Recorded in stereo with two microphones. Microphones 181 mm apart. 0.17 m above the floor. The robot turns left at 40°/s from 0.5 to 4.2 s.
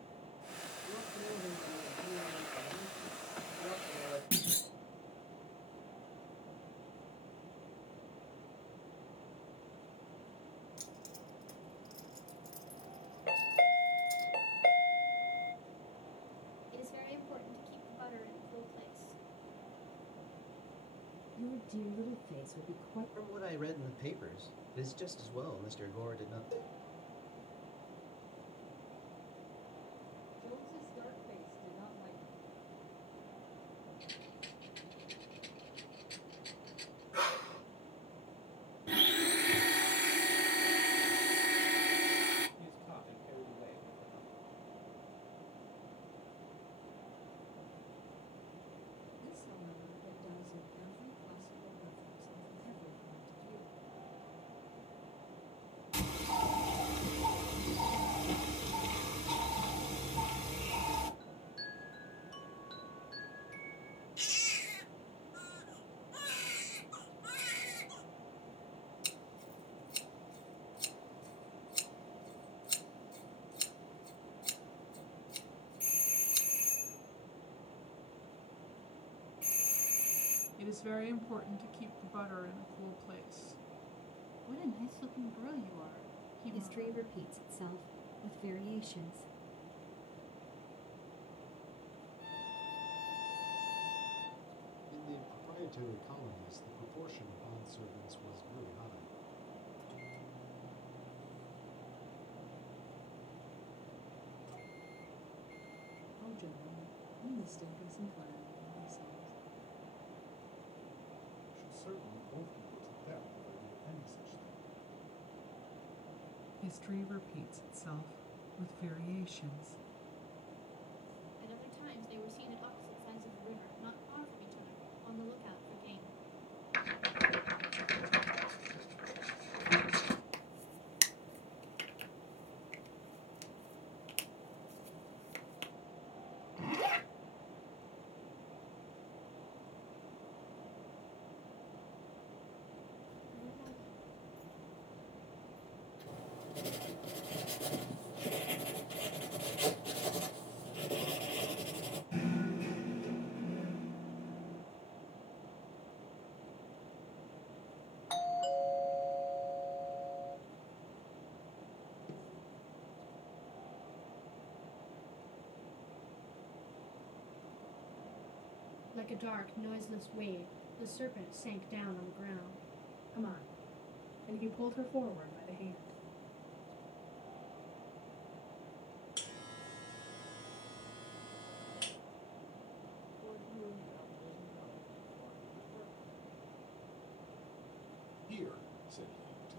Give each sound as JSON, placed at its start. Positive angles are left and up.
{"t": 0.8, "sound": "a man speaking", "azimuth_deg": 160, "distance_m": 5.0}
{"t": 4.3, "sound": "a clunk", "side_deg": -10, "distance_m": 1.7}
{"t": 10.8, "sound": "keys jangling", "side_deg": 25, "distance_m": 5.5}
{"t": 13.3, "sound": "a chime", "side_deg": 60, "distance_m": 0.9}
{"t": 16.7, "sound": "a woman speaking", "side_deg": 30, "distance_m": 2.5}
{"t": 21.4, "sound": "a woman speaking", "side_deg": 45, "distance_m": 4.0}
{"t": 23.1, "sound": "a man speaking", "side_deg": 5, "distance_m": 1.2}
{"t": 26.5, "sound": "a cowbell", "side_deg": 15, "distance_m": 2.5}
{"t": 30.4, "sound": "a woman speaking", "side_deg": 15, "distance_m": 3.0}
{"t": 34.0, "sound": "a rattle", "side_deg": 30, "distance_m": 3.0}
{"t": 37.1, "sound": "breathing", "side_deg": 20, "distance_m": 5.0}
{"t": 38.9, "sound": "a blender", "side_deg": -70, "distance_m": 0.6}
{"t": 42.6, "sound": "a man speaking", "side_deg": 40, "distance_m": 3.5}
{"t": 49.2, "sound": "a woman speaking", "side_deg": 20, "distance_m": 4.5}
{"t": 55.9, "sound": "a bird", "side_deg": -35, "distance_m": 1.9}
{"t": 61.2, "sound": "a chime", "side_deg": 0, "distance_m": 1.2}
{"t": 64.2, "sound": "a baby crying", "side_deg": 15, "distance_m": 2.0}
{"t": 69.0, "sound": "scissors", "side_deg": 25, "distance_m": 1.7}
{"t": 75.8, "sound": "a doorbell", "side_deg": -10, "distance_m": 1.9}
{"t": 80.6, "sound": "a woman speaking", "side_deg": 0, "distance_m": 1.7}
{"t": 84.5, "sound": "a woman speaking", "side_deg": -5, "distance_m": 1.2}
{"t": 86.5, "sound": "a woman speaking", "side_deg": -30, "distance_m": 1.1}
{"t": 92.2, "sound": "a violin", "side_deg": 50, "distance_m": 3.5}
{"t": 94.9, "sound": "a man speaking", "side_deg": 25, "distance_m": 1.1}
{"t": 99.8, "sound": "a microwave", "side_deg": 25, "distance_m": 3.5}
{"t": 106.2, "sound": "a woman speaking", "side_deg": -15, "distance_m": 1.8}
{"t": 111.5, "sound": "a man speaking", "side_deg": 35, "distance_m": 4.0}
{"t": 116.6, "sound": "a woman speaking", "side_deg": 0, "distance_m": 1.6}
{"t": 121.4, "sound": "a woman speaking", "side_deg": -35, "distance_m": 1.8}
{"t": 126.7, "sound": "a rattle", "side_deg": 65, "distance_m": 1.4}
{"t": 130.3, "sound": "a crack", "side_deg": -40, "distance_m": 0.7}
{"t": 136.6, "sound": "a zipper", "side_deg": -20, "distance_m": 1.5}
{"t": 143.1, "sound": "a child speaking", "side_deg": 30, "distance_m": 3.5}
{"t": 146.1, "sound": "writing", "side_deg": 30, "distance_m": 4.5}
{"t": 152.1, "sound": "knocking", "side_deg": 45, "distance_m": 3.5}
{"t": 158.1, "sound": "a doorbell", "side_deg": 10, "distance_m": 1.8}
{"t": 162.1, "sound": "a snare drum", "side_deg": 55, "distance_m": 1.3}
{"t": 168.9, "sound": "a woman speaking", "side_deg": 45, "distance_m": 3.5}
{"t": 173.1, "sound": "a woman speaking", "side_deg": 20, "distance_m": 3.0}
{"t": 179.2, "sound": "a buzzer", "side_deg": 20, "distance_m": 2.5}
{"t": 183.2, "sound": "a man speaking", "side_deg": 25, "distance_m": 4.5}
{"t": 188.3, "sound": "a man speaking", "side_deg": 45, "distance_m": 5.0}